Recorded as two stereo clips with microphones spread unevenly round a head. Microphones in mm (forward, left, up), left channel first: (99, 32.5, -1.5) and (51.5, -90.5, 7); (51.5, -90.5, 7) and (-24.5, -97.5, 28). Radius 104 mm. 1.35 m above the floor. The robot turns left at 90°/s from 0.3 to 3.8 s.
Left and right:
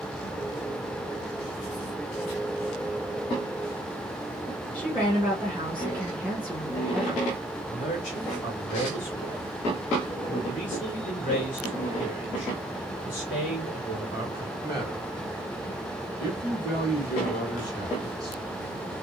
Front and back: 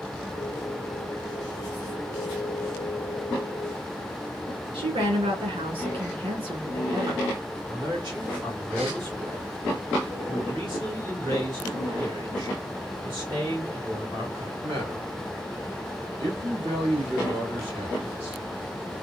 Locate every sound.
4.7 s a woman speaking: 165° left, 1.5 m
7.7 s a man speaking: 120° left, 1.6 m
14.6 s a man speaking: 140° left, 2.5 m